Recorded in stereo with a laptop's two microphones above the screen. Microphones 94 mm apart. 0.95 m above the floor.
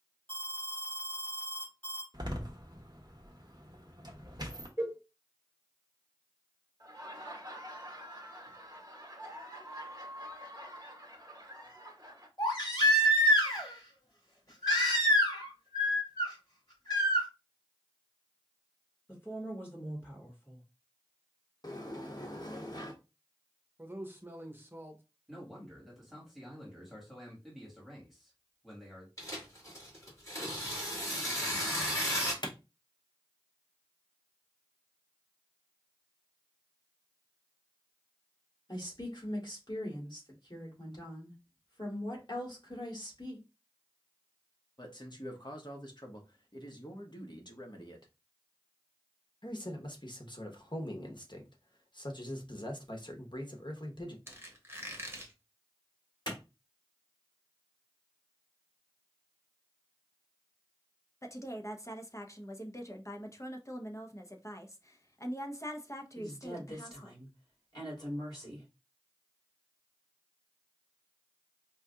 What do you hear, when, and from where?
0.3 s an alarm: 25° left (ahead or behind), 3 m
2.1 s a door slam: 45° right (ahead or behind), 1.0 m
4.8 s a cowbell: 25° right (ahead or behind), 0.9 m
6.8 s laughter: 40° right (ahead or behind), 1.5 m
12.4 s a baby crying: 45° left (ahead or behind), 2.5 m
19.1 s a woman speaking: 25° left (ahead or behind), 1.8 m
21.6 s a sliding door: 45° left (ahead or behind), 0.8 m
23.8 s a man speaking: 20° right (ahead or behind), 0.7 m
25.3 s a man speaking: centre (ahead or behind), 1.9 m
29.2 s tearing paper: 35° left (ahead or behind), 2.5 m
32.4 s a clap: 50° left (ahead or behind), 0.9 m
38.7 s a woman speaking: 50° left (ahead or behind), 1.8 m
44.8 s a man speaking: 50° left (ahead or behind), 1.1 m
49.4 s a man speaking: 55° left (ahead or behind), 0.9 m
54.3 s a squeak: 25° right (ahead or behind), 0.9 m
56.3 s a clap: 55° left (ahead or behind), 1.9 m
61.2 s a woman speaking: 30° left (ahead or behind), 0.8 m
66.2 s a woman speaking: 45° left (ahead or behind), 3 m